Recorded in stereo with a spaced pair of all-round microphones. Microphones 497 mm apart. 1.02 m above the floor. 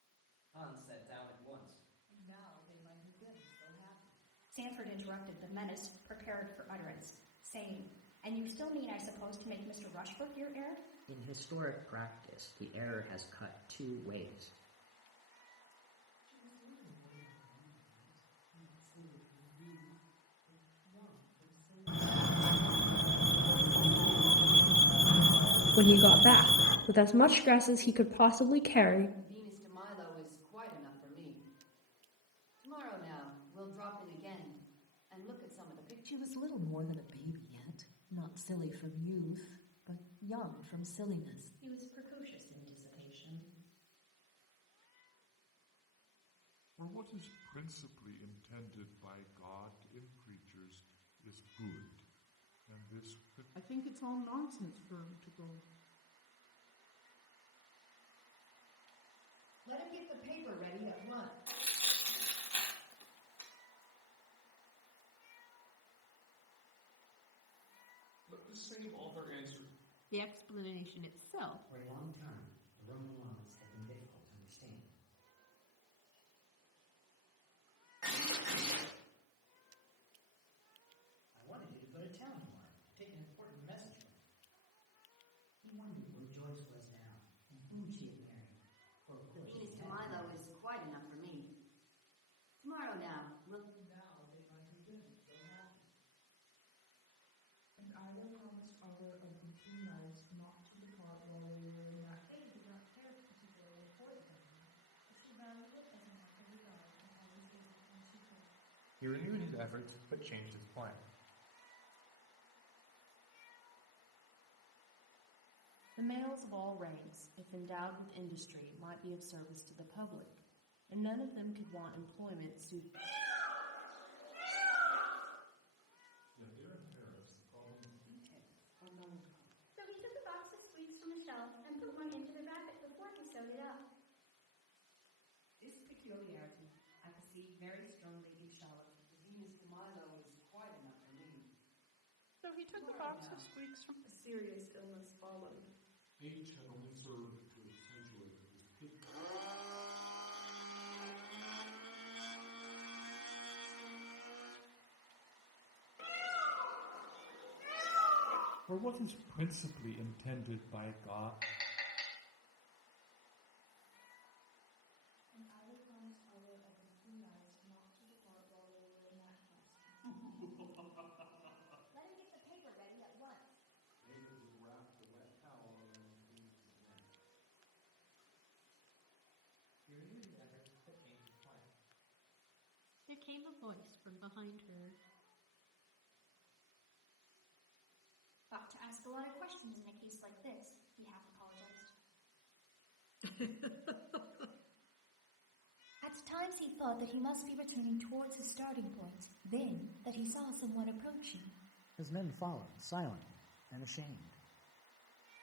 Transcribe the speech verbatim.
Hans sat down at once. And now they might have been so happy. Sanford interrupted the menace prepared for utterance, saying, "And you still mean, I suppose, to make Mister Rushbrook your heir?" In historic practice, the error has cut two ways. When he got back, with as much grass as he could possibly carry, Venus de Milo is quite enough for me. Tomorrow now, we'll drop in again and look at some of the pictures. She was little more than a baby yet, not silly from youth, but young from silliness. He was precocious in dissipation. For what is principally intended by God in creatures is good. And this could... I think it's all nonsense for him to go. Let him get the paper ready at once. But the same author answered. The explanation itself. For a long time, the Roman laws have been difficult to understand. I wanted you to go to town tomorrow, take an important message from him. He wondered where Joyce was now, and whom she had married. For of course, Venus de Milo is quite enough for me. Tomorrow now, we'll... Now they might have been so happy. And Ida promised other of the two knights not to depart while they were in that. They did not care particularly for them. She valued it as an act of regard and always did it when she could. He renewed his efforts, but changed his plan. The males of all ranks, if endowed with industry, might be of service to the public, and none of them could want employment suited. Yet there in Paris, the problem of details are melancholy. So he took a box of sweets from the shelf and put one into the rabbit before he sewed it up. This peculiarity I perceive very strongly in Charlotte. Venus de Milo is quite enough for me. So he took a box of squeaks from a serious illness followed. Age had only served to accentuate his peak. For what is principally intended by God? And I will promise other of the two knights not to depart while they were in that quest. Let him get the paper ready at once. David has wrapped the wet towel around Venus' neck. He renewed his efforts, but changed his plan. There came a voice from behind her. Got to ask a lot of questions in a case like this, he half apologized. At times he thought that he must be returning towards his starting point, then that he saw someone approaching. His men followed, silent and ashamed.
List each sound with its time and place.
0.5 s a man speaking: 70° right (ahead or behind), 3 m
2.1 s a woman speaking: 70° right (ahead or behind), 4 m
4.5 s a woman speaking: 60° right (ahead or behind), 1.8 m
11.1 s a man speaking: 30° right (ahead or behind), 0.8 m
16.2 s a woman speaking: 30° left (ahead or behind), 5.5 m
21.9 s a fire alarm: 25° left (ahead or behind), 1.2 m
25.8 s a woman speaking: 20° left (ahead or behind), 0.7 m
29.2 s a woman speaking: centre (ahead or behind), 5 m
36.0 s a woman speaking: 55° left (ahead or behind), 1.0 m
41.6 s a woman speaking: 55° right (ahead or behind), 3 m
46.8 s a man speaking: 40° left (ahead or behind), 0.8 m
53.5 s a woman speaking: 35° left (ahead or behind), 0.7 m
59.7 s a woman speaking: 30° right (ahead or behind), 4.5 m
61.5 s tearing paper: 10° right (ahead or behind), 1.6 m
68.3 s a man speaking: 10° right (ahead or behind), 5.5 m
70.1 s a woman speaking: 35° left (ahead or behind), 0.8 m
71.7 s a man speaking: 80° right, 3 m
78.0 s a drill: 85° right, 4 m
81.3 s a man speaking: 70° right (ahead or behind), 2.5 m
85.6 s a man speaking: 65° right (ahead or behind), 4.5 m
89.3 s a woman speaking: 35° right (ahead or behind), 3 m
93.7 s a woman speaking: 30° left (ahead or behind), 5 m
97.8 s a woman speaking: 35° left (ahead or behind), 3.5 m
102.3 s a woman speaking: 80° right, 5.5 m
109.0 s a man speaking: 70° right (ahead or behind), 1.3 m
116.0 s a woman speaking: 60° right (ahead or behind), 1.3 m
122.9 s a bird: 85° right, 6.5 m
126.3 s a man speaking: 80° right, 3 m
128.0 s a woman speaking: 15° right (ahead or behind), 2.5 m
129.8 s a woman speaking: 25° left (ahead or behind), 4.5 m
135.6 s a woman speaking: 85° right, 7 m
139.1 s a woman speaking: 15° left (ahead or behind), 7 m
142.4 s a woman speaking: 65° right (ahead or behind), 0.8 m
144.0 s a woman speaking: 50° right (ahead or behind), 4 m
146.2 s a man speaking: 10° right (ahead or behind), 8 m
149.0 s a blender: 35° right (ahead or behind), 1.5 m
156.0 s a bird: 70° left (ahead or behind), 1.0 m
158.7 s a man speaking: 15° left (ahead or behind), 1.1 m
161.4 s tapping: 45° right (ahead or behind), 3.5 m
165.3 s a woman speaking: 10° left (ahead or behind), 7.5 m
170.0 s laughter: 50° right (ahead or behind), 3 m
171.9 s a woman speaking: 50° right (ahead or behind), 1.5 m
174.0 s a man speaking: 70° right (ahead or behind), 8 m
179.9 s a man speaking: 10° right (ahead or behind), 6.5 m
183.1 s a woman speaking: 35° right (ahead or behind), 0.8 m
188.5 s a woman speaking: 55° right (ahead or behind), 2.5 m
193.2 s a giggle: 30° left (ahead or behind), 0.7 m
196.0 s a woman speaking: 80° right, 1.3 m
202.0 s a man speaking: 5° left (ahead or behind), 0.6 m